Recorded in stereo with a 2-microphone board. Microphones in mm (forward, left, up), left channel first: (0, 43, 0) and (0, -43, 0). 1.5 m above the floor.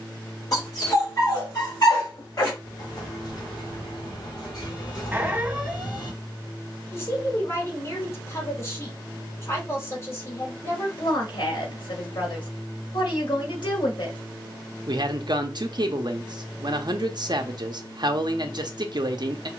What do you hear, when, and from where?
0.5 s a dog barking: 45° left (ahead or behind), 2 m
2.6 s an explosion: 60° left (ahead or behind), 2.5 m
5.1 s a squeak: 20° right (ahead or behind), 0.7 m
6.9 s a woman speaking: 35° left (ahead or behind), 3 m
11.0 s a woman speaking: 70° left (ahead or behind), 1.6 m
14.9 s a man speaking: 55° right (ahead or behind), 0.6 m